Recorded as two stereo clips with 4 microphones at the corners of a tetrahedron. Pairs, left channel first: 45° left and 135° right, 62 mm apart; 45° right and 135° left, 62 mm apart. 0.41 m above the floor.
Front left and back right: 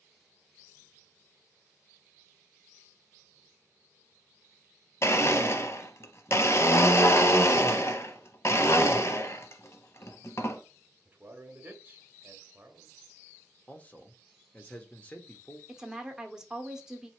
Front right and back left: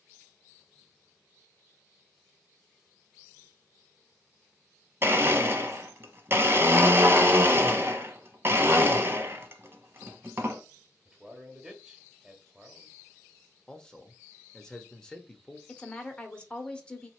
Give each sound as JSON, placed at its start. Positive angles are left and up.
{"t": 5.0, "sound": "a blender", "azimuth_deg": 85, "distance_m": 0.7}
{"t": 11.1, "sound": "a man speaking", "azimuth_deg": -160, "distance_m": 1.2}
{"t": 13.7, "sound": "a man speaking", "azimuth_deg": 20, "distance_m": 0.8}
{"t": 15.7, "sound": "a woman speaking", "azimuth_deg": -80, "distance_m": 0.8}